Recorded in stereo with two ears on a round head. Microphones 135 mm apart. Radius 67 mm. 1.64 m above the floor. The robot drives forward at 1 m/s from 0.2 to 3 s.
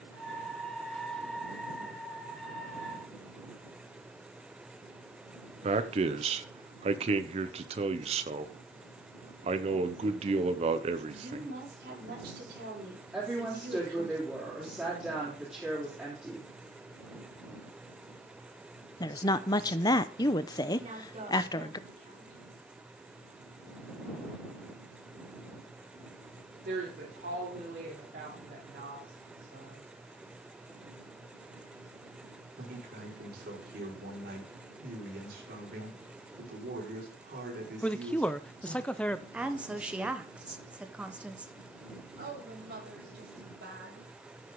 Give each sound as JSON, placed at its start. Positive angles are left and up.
{"t": 5.6, "sound": "a man speaking", "side_deg": -45, "distance_m": 1.0}
{"t": 11.1, "sound": "a woman speaking", "side_deg": -80, "distance_m": 5.5}
{"t": 13.1, "sound": "a woman speaking", "side_deg": -10, "distance_m": 3.5}
{"t": 19.0, "sound": "a woman speaking", "side_deg": 25, "distance_m": 0.6}
{"t": 20.8, "sound": "a woman speaking", "side_deg": -45, "distance_m": 5.5}
{"t": 26.6, "sound": "a woman speaking", "side_deg": -75, "distance_m": 3.5}
{"t": 32.6, "sound": "a man speaking", "side_deg": -70, "distance_m": 5.0}
{"t": 37.8, "sound": "a man speaking", "side_deg": 10, "distance_m": 0.6}
{"t": 39.3, "sound": "a woman speaking", "side_deg": -10, "distance_m": 1.1}
{"t": 42.2, "sound": "a woman speaking", "side_deg": -75, "distance_m": 7.0}